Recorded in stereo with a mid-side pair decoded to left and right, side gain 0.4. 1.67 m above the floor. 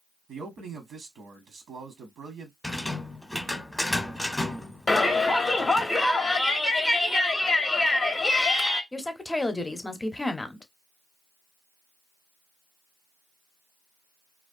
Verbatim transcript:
The opening of this door disclosed a brilliant... Your secretarial duties must be paramount.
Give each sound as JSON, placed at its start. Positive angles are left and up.
{"t": 0.3, "sound": "a man speaking", "azimuth_deg": -65, "distance_m": 0.7}
{"t": 2.6, "sound": "a rattle", "azimuth_deg": 10, "distance_m": 0.7}
{"t": 4.9, "sound": "a shout", "azimuth_deg": 35, "distance_m": 0.6}
{"t": 8.9, "sound": "a woman speaking", "azimuth_deg": 15, "distance_m": 0.7}